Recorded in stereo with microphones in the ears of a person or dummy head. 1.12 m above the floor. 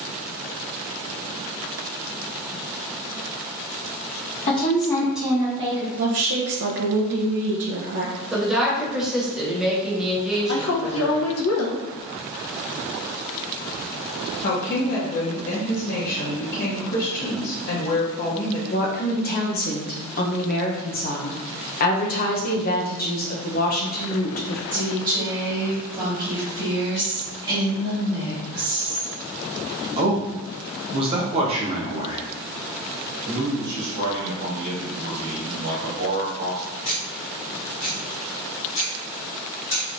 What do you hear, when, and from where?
4.5 s a woman speaking: 30° left (ahead or behind), 0.8 m; by 5.9 s 40° right (ahead or behind), 0.8 m
6.0 s a woman speaking: 65° right (ahead or behind), 0.5 m
8.3 s a woman speaking: 5° right (ahead or behind), 1.1 m
10.5 s a woman speaking: 75° left (ahead or behind), 0.8 m
14.4 s a woman speaking: 45° left (ahead or behind), 1.0 m
18.7 s a woman speaking: 45° left (ahead or behind), 0.7 m
24.7 s a woman speaking: 20° right (ahead or behind), 1.8 m
30.0 s a man speaking: 30° right (ahead or behind), 0.8 m
33.2 s a man speaking: 45° right (ahead or behind), 1.4 m
36.9 s ticking: 40° left (ahead or behind), 2.0 m